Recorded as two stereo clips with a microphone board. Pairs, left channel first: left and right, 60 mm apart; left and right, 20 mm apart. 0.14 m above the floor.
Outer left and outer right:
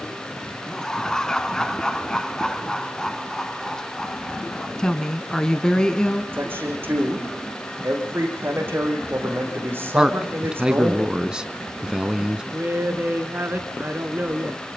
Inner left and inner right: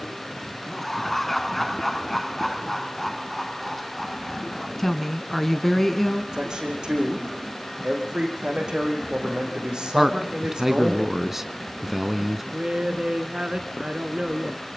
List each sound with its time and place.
0.7 s laughter: 10° left (ahead or behind), 1.0 m
4.8 s a woman speaking: 15° left (ahead or behind), 1.2 m
6.3 s a man speaking: 35° right (ahead or behind), 6.5 m
9.9 s a man speaking: 10° right (ahead or behind), 1.1 m
12.5 s a woman speaking: 35° right (ahead or behind), 1.4 m